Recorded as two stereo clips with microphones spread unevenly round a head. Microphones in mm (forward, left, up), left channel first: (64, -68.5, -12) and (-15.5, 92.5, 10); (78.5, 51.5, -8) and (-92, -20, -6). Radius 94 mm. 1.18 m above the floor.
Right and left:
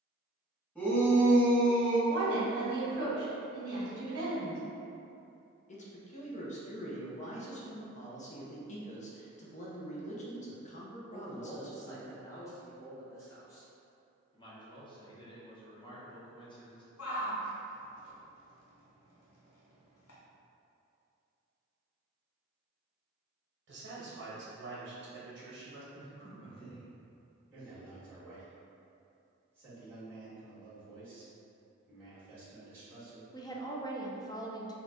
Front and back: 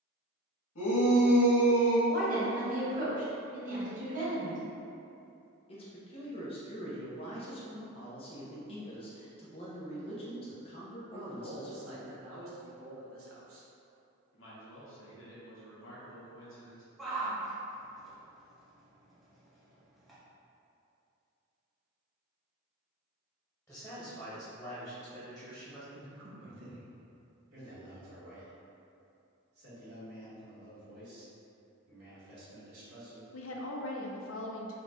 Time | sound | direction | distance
0.8 | a shout | 20° left | 1.6 m
2.1 | a woman speaking | 155° left | 1.6 m
5.7 | a man speaking | 30° right | 0.8 m
11.1 | a man speaking | 135° right | 0.9 m
14.3 | a man speaking | straight ahead | 1.1 m
17.0 | a shout | 70° right | 0.9 m
23.7 | a man speaking | 105° left | 0.9 m
25.9 | a man speaking | 125° right | 0.8 m
27.5 | a man speaking | 165° right | 1.8 m
33.3 | a woman speaking | 5° left | 0.5 m